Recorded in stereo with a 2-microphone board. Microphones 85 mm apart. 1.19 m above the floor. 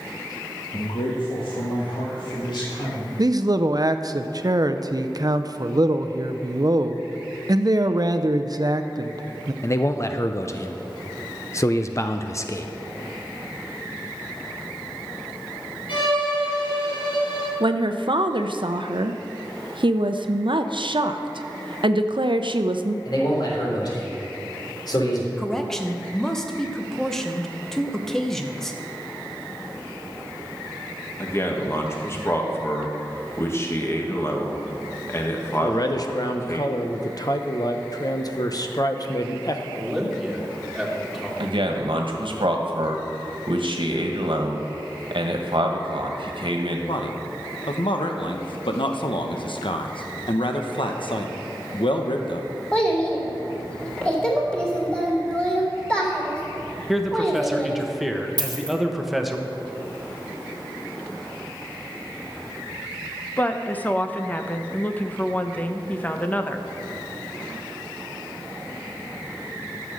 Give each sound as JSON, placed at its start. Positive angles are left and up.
{"t": 0.7, "sound": "a man speaking", "side_deg": 50, "distance_m": 1.5}
{"t": 3.2, "sound": "a man speaking", "side_deg": -50, "distance_m": 0.6}
{"t": 9.6, "sound": "a man speaking", "side_deg": 35, "distance_m": 0.5}
{"t": 15.9, "sound": "a violin", "side_deg": 80, "distance_m": 5.0}
{"t": 17.6, "sound": "a woman speaking", "side_deg": -70, "distance_m": 0.6}
{"t": 23.1, "sound": "a man speaking", "side_deg": 55, "distance_m": 3.5}
{"t": 25.4, "sound": "a man speaking", "side_deg": 5, "distance_m": 1.1}
{"t": 31.2, "sound": "a man speaking", "side_deg": 30, "distance_m": 1.6}
{"t": 35.6, "sound": "a man speaking", "side_deg": 45, "distance_m": 0.9}
{"t": 39.7, "sound": "a man speaking", "side_deg": 0, "distance_m": 2.5}
{"t": 41.4, "sound": "a man speaking", "side_deg": -75, "distance_m": 1.5}
{"t": 46.9, "sound": "a man speaking", "side_deg": 70, "distance_m": 1.1}
{"t": 52.7, "sound": "a child speaking", "side_deg": 10, "distance_m": 3.0}
{"t": 56.9, "sound": "a man speaking", "side_deg": 0, "distance_m": 1.0}
{"t": 58.4, "sound": "a dropped coin", "side_deg": -50, "distance_m": 2.0}
{"t": 63.4, "sound": "a woman speaking", "side_deg": 20, "distance_m": 0.8}